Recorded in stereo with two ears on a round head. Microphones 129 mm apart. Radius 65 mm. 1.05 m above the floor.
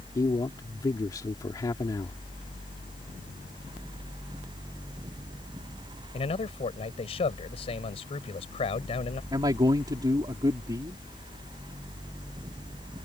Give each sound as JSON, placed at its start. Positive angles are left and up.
{"t": 0.1, "sound": "a man speaking", "side_deg": 25}
{"t": 6.1, "sound": "a man speaking", "side_deg": 40}
{"t": 9.3, "sound": "a man speaking", "side_deg": -30}